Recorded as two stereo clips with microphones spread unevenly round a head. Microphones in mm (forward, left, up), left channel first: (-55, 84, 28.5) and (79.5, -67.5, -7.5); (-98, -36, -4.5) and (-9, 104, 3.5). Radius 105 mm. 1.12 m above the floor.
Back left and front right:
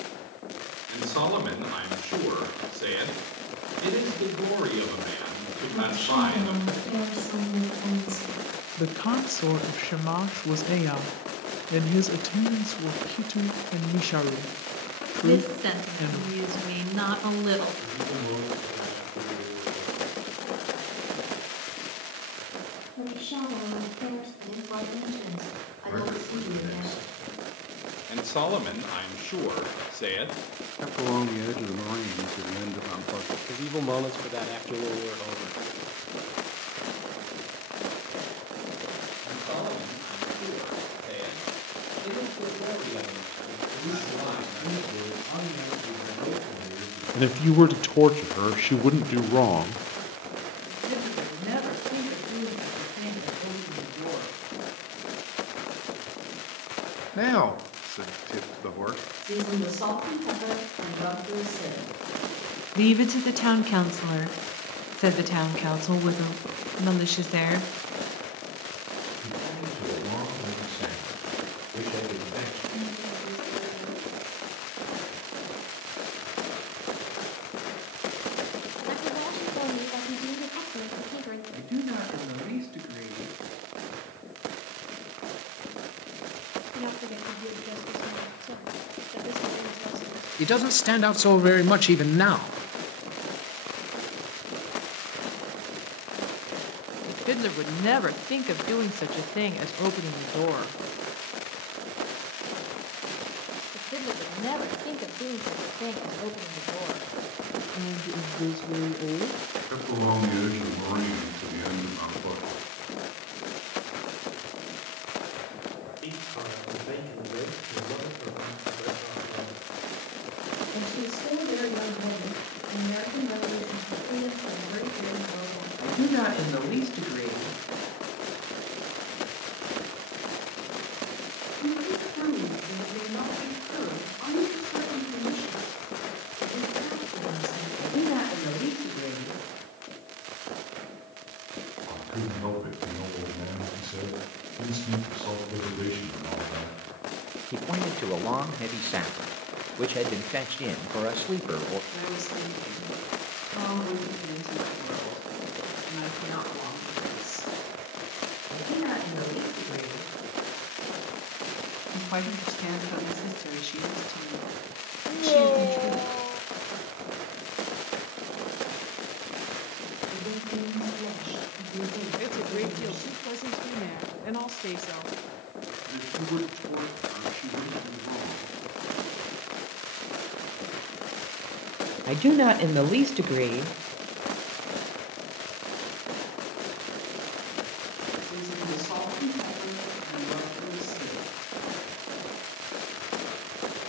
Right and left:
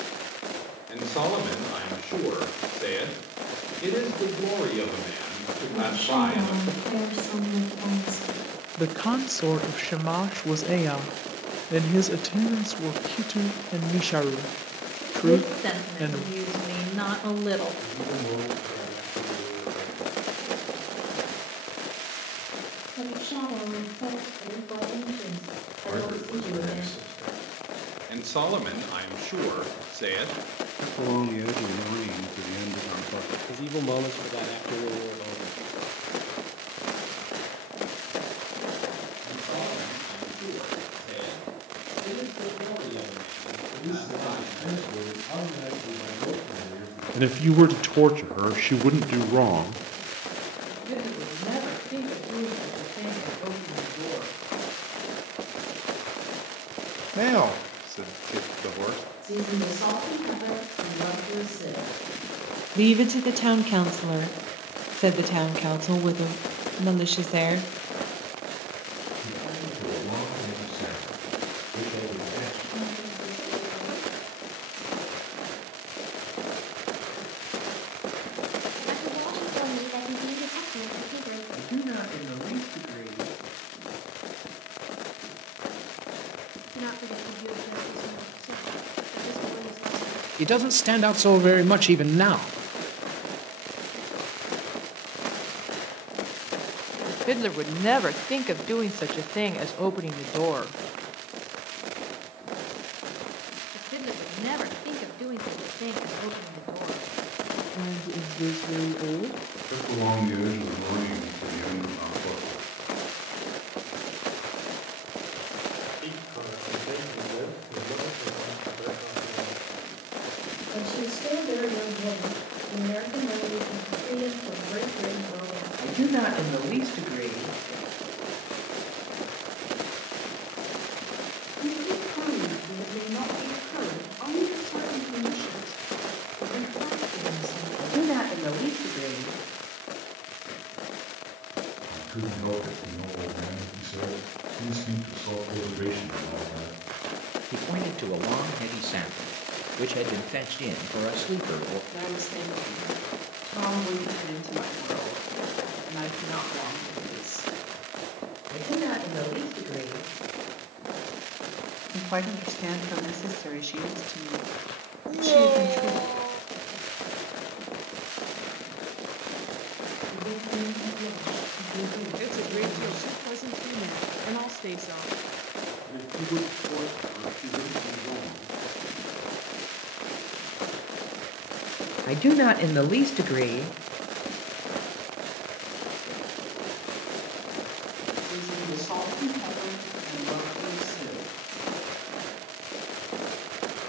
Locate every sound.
0.9 s a man speaking: 35° right, 3 m
5.7 s a woman speaking: 160° left, 7.5 m
8.8 s a woman speaking: 145° left, 0.6 m
15.2 s a woman speaking: 35° right, 1.1 m
17.8 s a man speaking: 75° right, 2.0 m
23.0 s a woman speaking: 165° left, 3 m
24.4 s a woman speaking: 40° right, 4.5 m
25.9 s a man speaking: 150° left, 5.5 m
28.1 s a man speaking: 75° left, 1.4 m
30.8 s a man speaking: 140° right, 0.8 m
33.5 s a man speaking: 125° right, 0.7 m
39.2 s a man speaking: 20° left, 4 m
43.8 s a man speaking: 40° right, 4.5 m
47.1 s a man speaking: 70° left, 0.7 m
50.7 s a woman speaking: 20° right, 2 m
57.1 s a man speaking: 105° left, 0.9 m
59.2 s a woman speaking: 10° left, 4 m
62.8 s a woman speaking: 115° left, 1.0 m
69.2 s a man speaking: 10° left, 5.5 m
72.7 s a woman speaking: 155° left, 7 m
78.9 s a woman speaking: 85° left, 1.8 m
81.5 s a man speaking: 75° right, 1.7 m
86.8 s a woman speaking: 105° right, 1.5 m
90.4 s a man speaking: 100° left, 0.6 m
97.1 s a woman speaking: 155° left, 0.6 m
103.7 s a woman speaking: 60° left, 1.3 m
107.7 s a woman speaking: 160° right, 0.6 m
109.7 s a man speaking: 70° right, 2 m
116.0 s a man speaking: 100° left, 4 m
120.7 s a woman speaking: 145° left, 4 m
125.8 s a man speaking: 100° left, 2.0 m
131.6 s a woman speaking: 175° left, 4 m
137.8 s a man speaking: 150° left, 2.5 m
141.9 s a man speaking: 20° left, 5 m
147.5 s a man speaking: 20° left, 0.9 m
151.9 s a woman speaking: 160° left, 6 m
158.5 s a man speaking: 135° left, 3.5 m
161.9 s a woman speaking: 130° left, 1.7 m
165.1 s a man speaking: 80° left, 0.6 m
170.1 s a woman speaking: 10° left, 3.5 m
172.2 s a woman speaking: 80° left, 1.1 m
175.9 s a man speaking: 50° right, 2 m
182.1 s a man speaking: 95° right, 0.7 m
188.2 s a woman speaking: 150° left, 7.5 m